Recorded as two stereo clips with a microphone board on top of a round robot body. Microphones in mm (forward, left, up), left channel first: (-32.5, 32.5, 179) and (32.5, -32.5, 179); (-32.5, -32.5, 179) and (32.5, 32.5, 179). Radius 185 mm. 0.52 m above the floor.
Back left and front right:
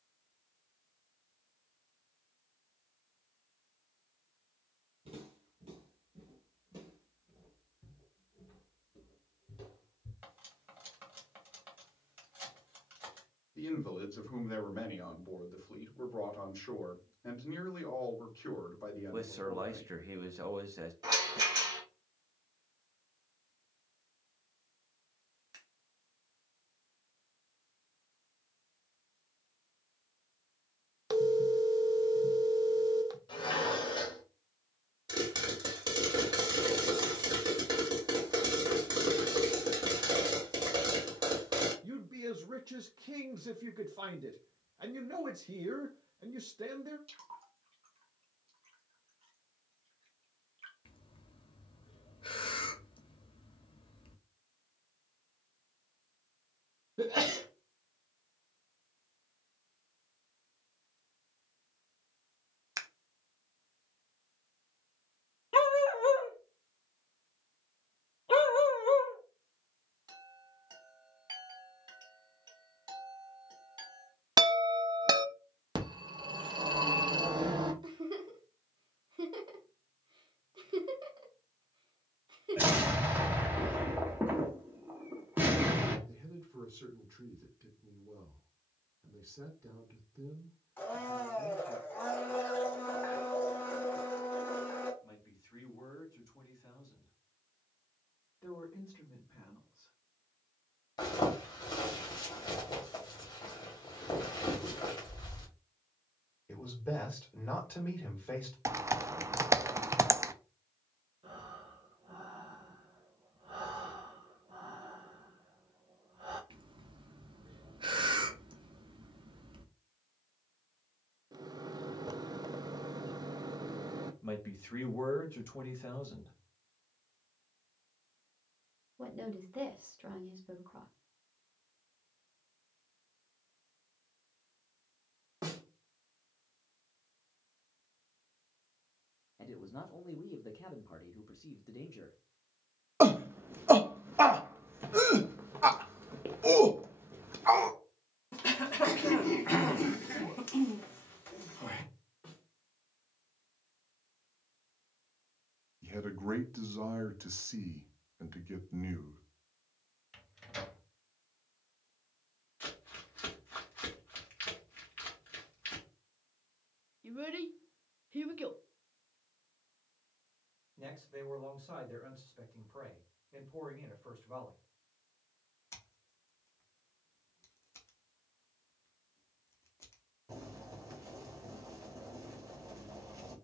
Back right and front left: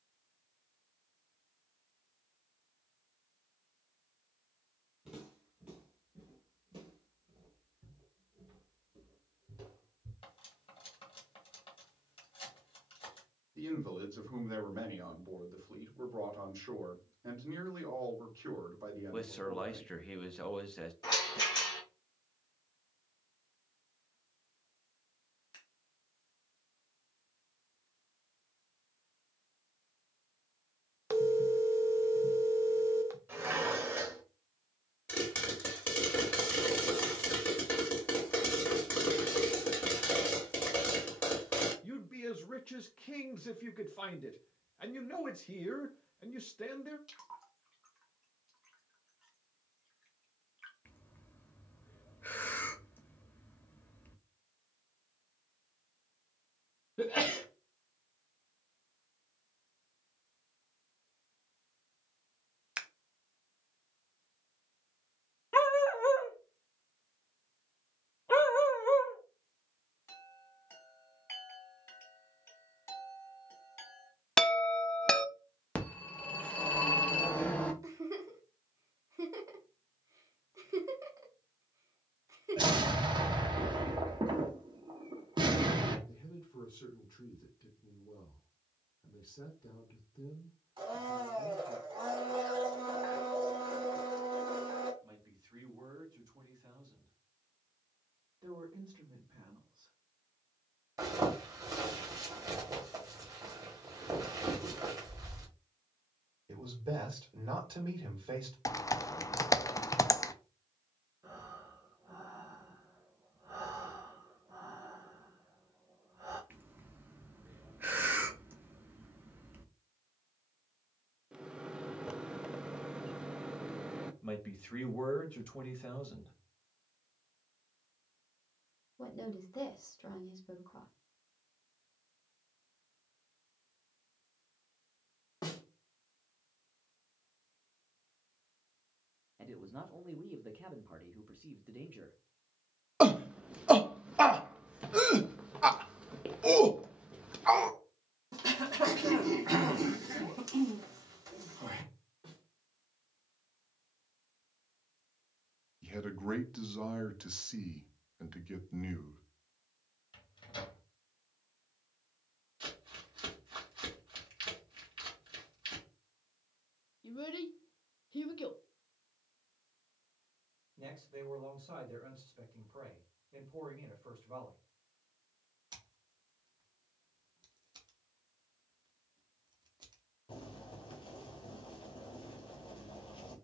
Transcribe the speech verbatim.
The invalids, of whom there were many on board the fleet, were brought on shore, and nearly all were cured by the end With of the Sir fortnight. Leicester, he was always a You'd be as rich as kings if you could find it. And you know it's here, and you stand there. They headed for a certain tree that didn't mean well, and they sat down to thin. Might be three words or twenty thousand. There were instrument panels. It was best not to meet him face to Might be three words or twenty thousand. What note is this, drawing his bow across? And it was not only we of the cabin party who perceived the danger. He had a great desire to see and to get news. You ready? Here we go. Next, they were alongside their unsuspecting prey and pouring in a first volley.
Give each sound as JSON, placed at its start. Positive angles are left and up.
{"t": 5.0, "sound": "footsteps", "azimuth_deg": -40, "distance_m": 1.2}
{"t": 10.2, "sound": "cutlery clinking", "azimuth_deg": -115, "distance_m": 1.6}
{"t": 13.6, "sound": "a man speaking", "azimuth_deg": 85, "distance_m": 2.5}
{"t": 19.1, "sound": "a man speaking", "azimuth_deg": -55, "distance_m": 0.9}
{"t": 21.0, "sound": "a rattle", "azimuth_deg": -90, "distance_m": 1.9}
{"t": 25.5, "sound": "scissors", "azimuth_deg": -95, "distance_m": 0.5}
{"t": 31.1, "sound": "a phone ringing", "azimuth_deg": -10, "distance_m": 0.7}
{"t": 33.3, "sound": "dishes clattering", "azimuth_deg": 110, "distance_m": 1.0}
{"t": 35.1, "sound": "a pop", "azimuth_deg": -70, "distance_m": 2.0}
{"t": 41.8, "sound": "a man speaking", "azimuth_deg": -60, "distance_m": 0.8}
{"t": 47.1, "sound": "a splash", "azimuth_deg": -40, "distance_m": 0.8}
{"t": 50.9, "sound": "breathing", "azimuth_deg": 155, "distance_m": 0.6}
{"t": 57.0, "sound": "a sneeze", "azimuth_deg": -65, "distance_m": 1.1}
{"t": 62.8, "sound": "scissors", "azimuth_deg": -30, "distance_m": 0.7}
{"t": 65.5, "sound": "a dog barking", "azimuth_deg": 155, "distance_m": 0.6}
{"t": 70.1, "sound": "a chime", "azimuth_deg": -80, "distance_m": 2.5}
{"t": 74.4, "sound": "a chime", "azimuth_deg": -55, "distance_m": 0.6}
{"t": 75.8, "sound": "a phone ringing", "azimuth_deg": -60, "distance_m": 0.9}
{"t": 77.8, "sound": "a giggle", "azimuth_deg": -10, "distance_m": 0.9}
{"t": 82.6, "sound": "an explosion", "azimuth_deg": 20, "distance_m": 1.1}
{"t": 86.1, "sound": "a man speaking", "azimuth_deg": -95, "distance_m": 2.0}
{"t": 90.8, "sound": "a blender", "azimuth_deg": 65, "distance_m": 2.5}
{"t": 95.0, "sound": "a man speaking", "azimuth_deg": 85, "distance_m": 2.5}
{"t": 98.4, "sound": "a woman speaking", "azimuth_deg": 70, "distance_m": 1.8}
{"t": 101.0, "sound": "a zipper", "azimuth_deg": 95, "distance_m": 1.4}
{"t": 106.5, "sound": "a man speaking", "azimuth_deg": 65, "distance_m": 2.5}
{"t": 108.7, "sound": "typing on a keyboard", "azimuth_deg": -95, "distance_m": 0.5}
{"t": 111.2, "sound": "breathing", "azimuth_deg": -15, "distance_m": 0.5}
{"t": 116.5, "sound": "breathing", "azimuth_deg": -25, "distance_m": 0.8}
{"t": 121.3, "sound": "a microwave", "azimuth_deg": -30, "distance_m": 0.5}
{"t": 124.2, "sound": "a man speaking", "azimuth_deg": 165, "distance_m": 1.2}
{"t": 129.0, "sound": "a woman speaking", "azimuth_deg": -110, "distance_m": 1.6}
{"t": 135.4, "sound": "a snare drum", "azimuth_deg": -90, "distance_m": 1.4}
{"t": 139.4, "sound": "a man speaking", "azimuth_deg": 105, "distance_m": 0.8}
{"t": 143.0, "sound": "a shout", "azimuth_deg": -20, "distance_m": 0.7}
{"t": 148.3, "sound": "throat clearing", "azimuth_deg": 75, "distance_m": 1.3}
{"t": 152.2, "sound": "a snare drum", "azimuth_deg": 60, "distance_m": 2.5}
{"t": 155.8, "sound": "a man speaking", "azimuth_deg": -25, "distance_m": 1.0}
{"t": 160.1, "sound": "a microwave", "azimuth_deg": -140, "distance_m": 1.1}
{"t": 162.6, "sound": "crumpling", "azimuth_deg": 65, "distance_m": 2.0}
{"t": 167.0, "sound": "a child speaking", "azimuth_deg": -115, "distance_m": 0.7}
{"t": 170.8, "sound": "a man speaking", "azimuth_deg": 30, "distance_m": 1.6}
{"t": 175.7, "sound": "scissors", "azimuth_deg": 75, "distance_m": 1.0}
{"t": 180.3, "sound": "boiling", "azimuth_deg": -105, "distance_m": 0.9}